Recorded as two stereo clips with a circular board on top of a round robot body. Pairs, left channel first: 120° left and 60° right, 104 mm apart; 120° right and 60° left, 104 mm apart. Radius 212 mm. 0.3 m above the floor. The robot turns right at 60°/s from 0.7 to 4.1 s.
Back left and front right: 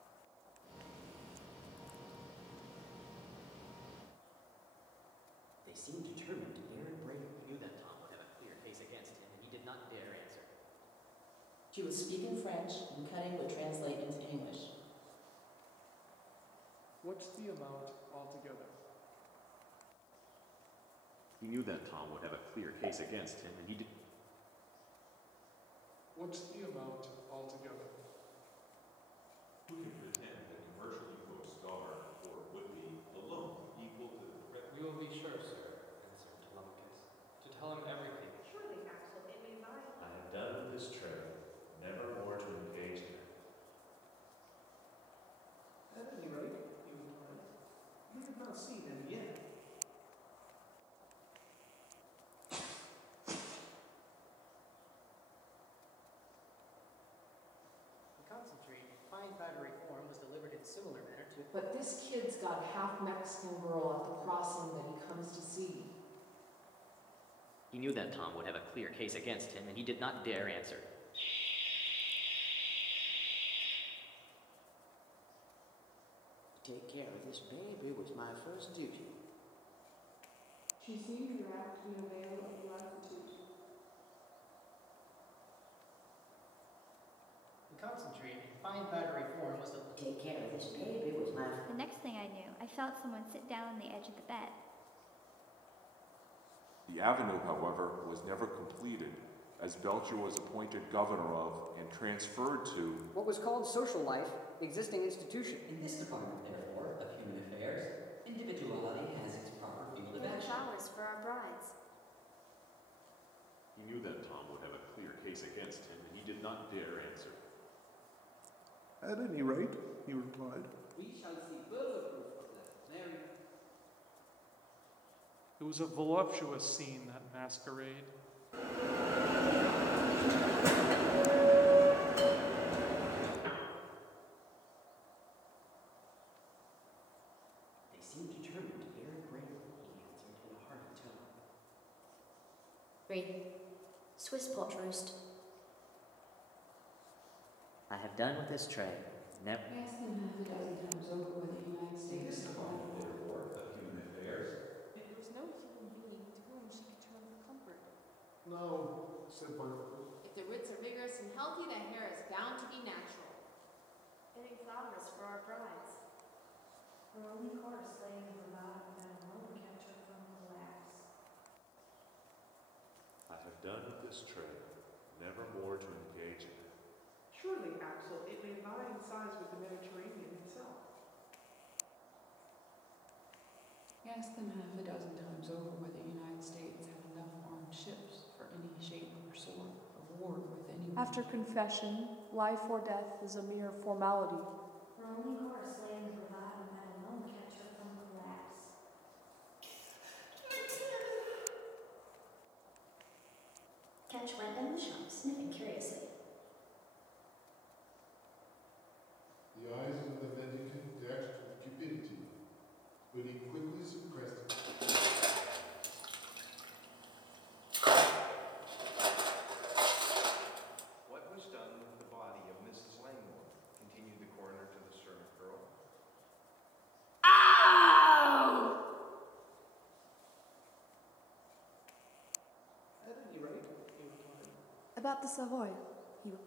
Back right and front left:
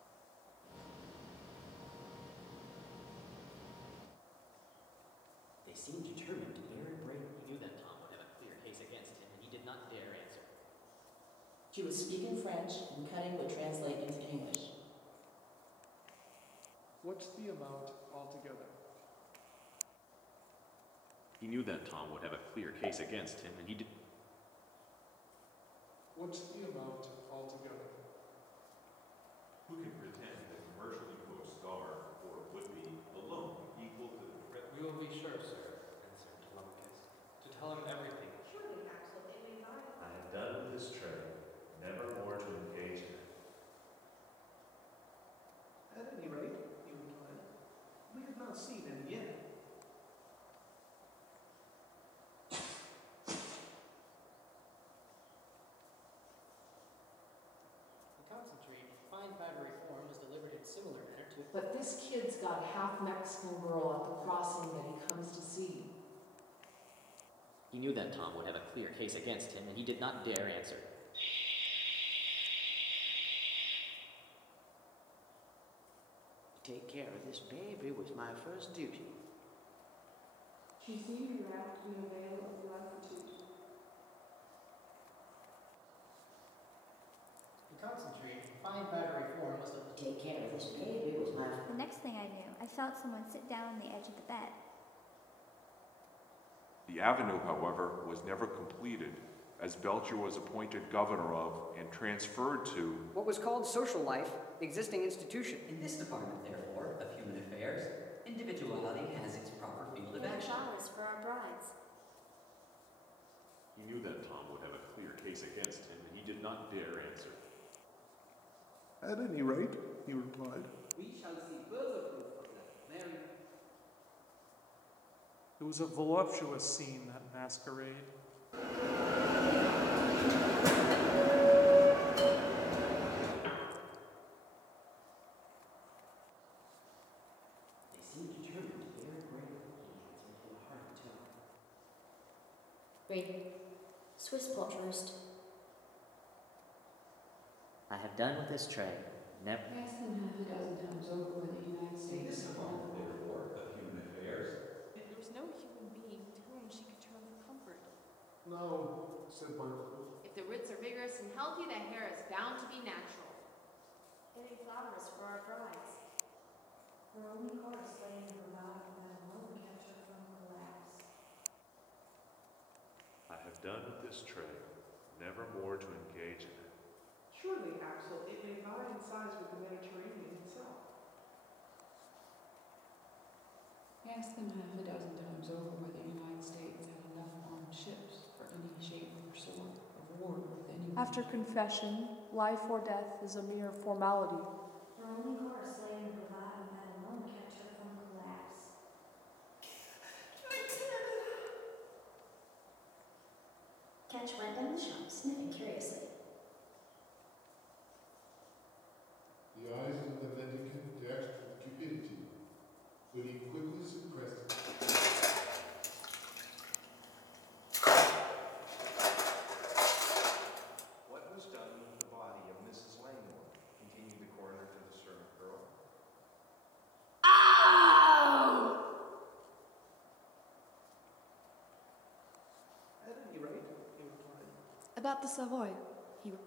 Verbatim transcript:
They seemed determined to bear and break. He knew that Tom would have a clear case against him, and he did not dare answer. She would speak in French, and Cutting would translate into English. What's the amount altogether? He knew that Tom would have a clear case against him, and he did... What's the amount altogether? Who can pretend that commercially booked star or would-be alone equal to the threat? We will be sure, sir, answered Telemachus, to tell him everything. Surely, Axel, they may lie. I have done with this trade, never more to engage in it. At any rate, he replied, we have not seen him yet. Concentrate, fine battery form was delivered in similar manner to... But this kid's got a half-Mexican girl at the crossing that he comes to see. He knew that Tom would have a clear case against him, and he did not dare answer. Take care of this baby was my first duty. She seemed wrapped in a veil of lassitude. Concentrate, fine battery form was the... Take care of this baby was my... The next thing I knew, I felt someone sit down on the edge of the bed. The avenue, however, was never completed, as Belcher was appointed governor of and transferred to... what was called social life, the existing institution. In this department, therefore, of human affairs, individuality has its proper field of action. Flowers for our brides. He knew that Tom would have a clear case against him, and he did not dare answer. At any rate, he replied, we shall see further proof of that, Mary. It was a voluptuous scene, that masquerade. They seemed determined to bear great, he answered in a hearty tone. Read. Swiss Potterist. I have done with this trade. Never. Ask them half a dozen times over whether the United States is on the report of human affairs. If there was no human being to whom she could turn with comfort. No, said Bartlett. If the roots are vigorous and healthy, the hair is bound to be natural. Any flowers for our brides. Her only course lay in her vow, and that alone kept her from collapse. I have done with this trade, never more to engage in it. Surely, Axel, it may vie in size with the Mediterranean itself. Ask them half a dozen times over whether the United States have enough armed ships for any shape or sort of war with any... After confession, life or death is a mere formality. Her only course lay in the bravado that alone kept her from collapse. Ketch went down the shop, sniffing curiously. The eyes of the mendicant dashed with cupidity, but he quickly suppressed it. What was done with the body of Missus Langmore? Continued the coroner to the servant girl. Ow! At any rate, he replied. About the Savoy, he replied.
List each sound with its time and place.
5.6 s a woman speaking: 100° right, 2 m
7.4 s a man speaking: 105° right, 1.7 m
11.7 s a woman speaking: 90° left, 2.5 m
17.0 s a man speaking: 175° left, 1.0 m
21.4 s a man speaking: 40° right, 0.9 m
22.8 s a pop: 30° right, 1.1 m
26.1 s a man speaking: 155° right, 3 m
29.7 s a man speaking: 125° left, 3 m
34.7 s a man speaking: 90° right, 2.5 m
38.4 s a woman speaking: 160° right, 4 m
40.0 s a man speaking: 110° left, 3 m
45.9 s a man speaking: 140° left, 4 m
52.5 s footsteps: 25° left, 0.6 m; by 53.7 s 5° right, 1.2 m
58.2 s a man speaking: 60° left, 1.6 m
61.5 s a woman speaking: 105° right, 2 m
67.7 s a man speaking: 45° left, 1.1 m
71.1 s laughter: 105° left, 5 m
76.6 s a woman speaking: 135° left, 1.3 m
80.8 s a woman speaking: 80° left, 2.5 m
87.7 s a man speaking: 25° left, 3.5 m
89.9 s a woman speaking: 45° left, 3.5 m
91.7 s a woman speaking: 125° right, 1.0 m
96.9 s a man speaking: 45° right, 1.0 m
103.1 s a man speaking: 150° left, 1.1 m
105.7 s a man speaking: 30° right, 3.5 m
110.2 s a woman speaking: 75° left, 1.2 m
113.8 s a man speaking: 90° left, 1.3 m
119.0 s a man speaking: 95° right, 1.0 m
121.0 s a man speaking: 105° left, 1.7 m
125.6 s a man speaking: 120° right, 0.9 m
128.5 s a bell: 5° left, 1.6 m
133.4 s a piano: 120° right, 1.8 m
137.8 s a woman speaking: 35° left, 2.5 m
143.1 s a woman speaking: 145° right, 1.8 m
147.9 s a man speaking: 85° left, 1.0 m
149.7 s a woman speaking: 105° left, 3 m
152.1 s a man speaking: 75° left, 4 m
155.1 s a woman speaking: 25° right, 1.5 m
158.4 s a man speaking: 95° left, 2.5 m
160.2 s a woman speaking: 135° left, 1.9 m
164.3 s a woman speaking: 170° right, 3.5 m
167.1 s a woman speaking: 40° left, 3 m
173.3 s a man speaking: 45° right, 1.4 m
177.3 s a woman speaking: 50° left, 1.8 m
184.0 s a woman speaking: 150° right, 3 m
191.0 s a woman speaking: 95° right, 1.0 m
195.0 s a woman speaking: 85° left, 3 m
199.6 s a sneeze: 55° right, 3 m
204.1 s a woman speaking: 5° left, 3 m
209.5 s a man speaking: 65° left, 4.5 m
214.5 s cutlery clinking: 80° right, 0.8 m
221.1 s a man speaking: 10° left, 2.5 m
227.2 s a scream: 50° left, 1.0 m
233.0 s a man speaking: 115° left, 2 m
235.0 s a woman speaking: 135° left, 0.9 m